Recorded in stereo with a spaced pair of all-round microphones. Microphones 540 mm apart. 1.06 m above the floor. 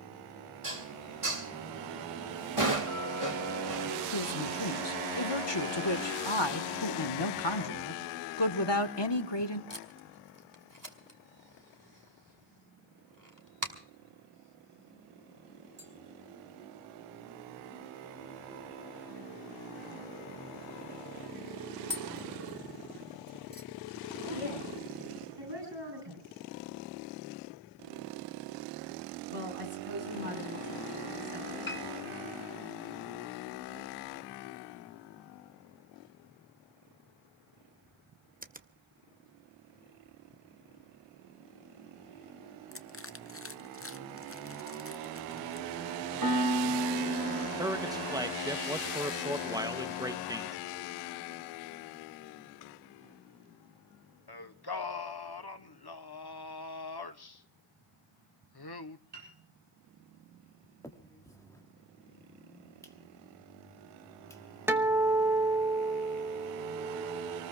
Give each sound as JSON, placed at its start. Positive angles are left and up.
{"t": 0.6, "sound": "dishes clattering", "side_deg": -75, "distance_m": 2.0}
{"t": 4.1, "sound": "a woman speaking", "side_deg": 50, "distance_m": 1.3}
{"t": 9.7, "sound": "tape being pulled", "side_deg": -35, "distance_m": 2.0}
{"t": 15.8, "sound": "tapping", "side_deg": -20, "distance_m": 2.0}
{"t": 21.9, "sound": "tapping", "side_deg": 40, "distance_m": 1.0}
{"t": 24.2, "sound": "a woman speaking", "side_deg": -50, "distance_m": 9.0}
{"t": 29.3, "sound": "a woman speaking", "side_deg": -85, "distance_m": 5.0}
{"t": 31.7, "sound": "a piano", "side_deg": 60, "distance_m": 1.2}
{"t": 38.4, "sound": "a finger snap", "side_deg": -15, "distance_m": 0.7}
{"t": 42.7, "sound": "crushing", "side_deg": 25, "distance_m": 0.6}
{"t": 46.2, "sound": "a piano", "side_deg": -35, "distance_m": 1.3}
{"t": 47.6, "sound": "a man speaking", "side_deg": -5, "distance_m": 0.7}
{"t": 54.3, "sound": "singing", "side_deg": 45, "distance_m": 0.8}
{"t": 59.1, "sound": "a piano", "side_deg": -50, "distance_m": 6.5}
{"t": 60.8, "sound": "a finger snap", "side_deg": 5, "distance_m": 1.6}
{"t": 64.7, "sound": "a guitar", "side_deg": -5, "distance_m": 1.0}